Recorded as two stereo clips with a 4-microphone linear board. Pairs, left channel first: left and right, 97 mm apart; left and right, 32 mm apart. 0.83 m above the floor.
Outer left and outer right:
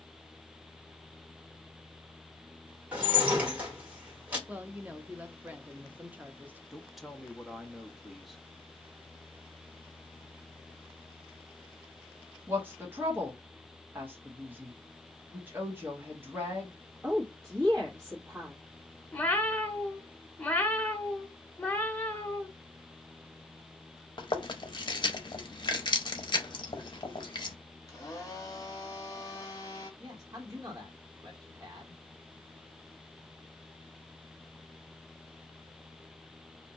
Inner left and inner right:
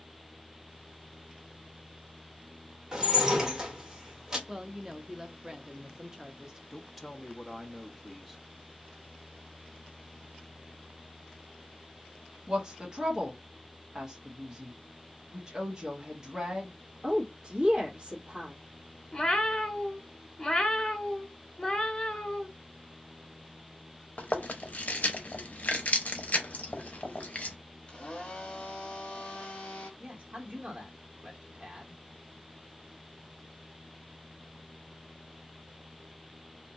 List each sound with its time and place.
2.9 s dishes clattering: 15° right (ahead or behind), 1.2 m
4.5 s a woman speaking: 15° right (ahead or behind), 0.6 m
6.7 s a woman speaking: 5° right (ahead or behind), 0.8 m
12.5 s a woman speaking: 20° right (ahead or behind), 1.0 m
17.0 s a woman speaking: 30° right (ahead or behind), 1.4 m
19.1 s a cat meowing: 15° left (ahead or behind), 0.9 m
24.2 s chewing: 50° left (ahead or behind), 0.8 m
27.9 s a blender: 30° left (ahead or behind), 1.2 m
30.0 s a man speaking: 30° right (ahead or behind), 1.6 m